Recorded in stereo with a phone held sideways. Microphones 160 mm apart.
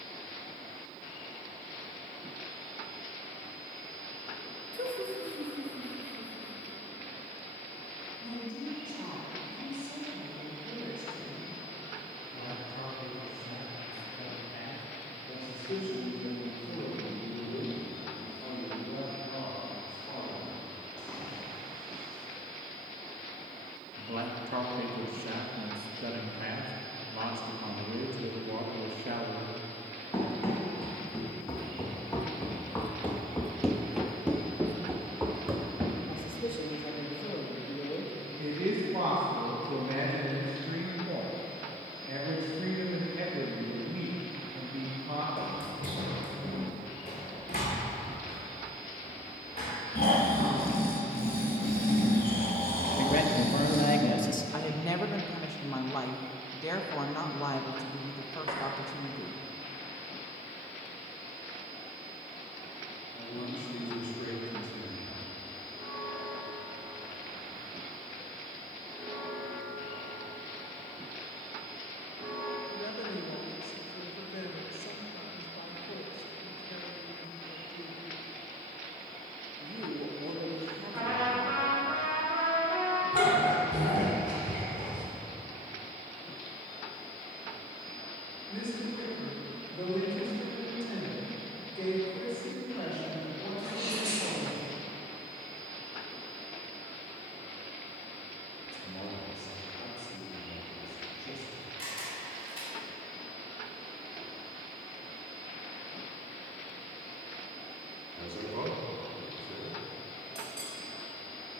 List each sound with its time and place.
4.7 s laughter: 50° right (ahead or behind), 1.0 m; by 6.9 s 55° right (ahead or behind), 2.5 m
8.2 s a woman speaking: 30° right (ahead or behind), 3.5 m
12.2 s a man speaking: 65° left (ahead or behind), 2.5 m
15.3 s a man speaking: 50° left (ahead or behind), 3 m
21.0 s a splash: 5° left (ahead or behind), 1.6 m
24.0 s a man speaking: 65° right (ahead or behind), 1.0 m
30.1 s running footsteps: 20° left (ahead or behind), 2.5 m; by 36.0 s 20° right (ahead or behind), 1.4 m
36.1 s a man speaking: 35° left (ahead or behind), 1.4 m
38.4 s a man speaking: 55° right (ahead or behind), 1.1 m
45.4 s footsteps: 55° left (ahead or behind), 2.5 m; by 50.6 s 40° left (ahead or behind), 5 m
50.0 s snoring: 70° left (ahead or behind), 1.8 m
53.0 s a man speaking: 60° left (ahead or behind), 0.7 m
54.5 s a woman speaking: 20° left (ahead or behind), 0.6 m
58.5 s a door slam: 40° right (ahead or behind), 1.4 m
63.1 s a man speaking: 55° left (ahead or behind), 1.7 m
65.7 s a bell: 75° right (ahead or behind), 1.9 m
72.7 s a woman speaking: 80° left, 1.1 m
79.6 s a woman speaking: 70° right (ahead or behind), 1.0 m
80.9 s a trumpet: 25° right (ahead or behind), 3 m
83.1 s a dog barking: 60° left (ahead or behind), 3 m
88.5 s a woman speaking: 30° left (ahead or behind), 3 m
93.6 s a sneeze: 25° right (ahead or behind), 3.5 m
98.6 s a man speaking: 45° left (ahead or behind), 1.5 m
101.8 s a camera shutter: 35° left (ahead or behind), 3 m
108.2 s a man speaking: 70° right (ahead or behind), 1.8 m
110.3 s a clink: 80° right, 2.5 m